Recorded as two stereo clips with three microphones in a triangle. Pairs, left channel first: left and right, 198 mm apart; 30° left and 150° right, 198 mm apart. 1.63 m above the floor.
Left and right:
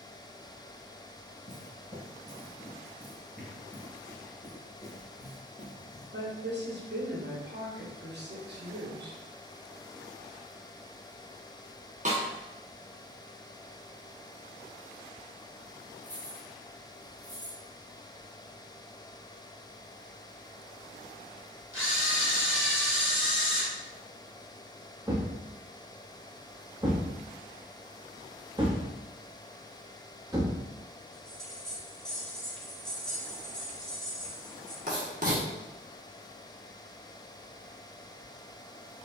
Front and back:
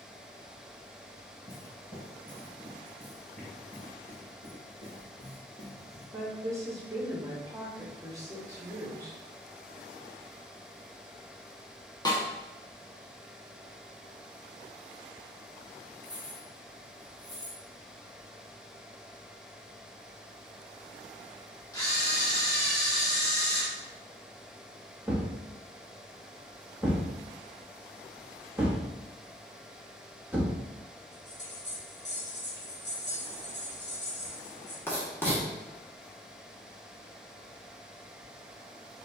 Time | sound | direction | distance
1.5 | footsteps | 90° right | 1.9 m
6.1 | a woman speaking | 75° right | 1.0 m
12.1 | a snare drum | 40° right | 0.9 m
16.0 | keys jangling | 45° left | 1.6 m
21.7 | a camera shutter | 100° left | 0.9 m
25.1 | a thud | 85° right | 1.0 m
31.1 | a bell | 5° left | 0.7 m
34.9 | writing | 50° right | 1.2 m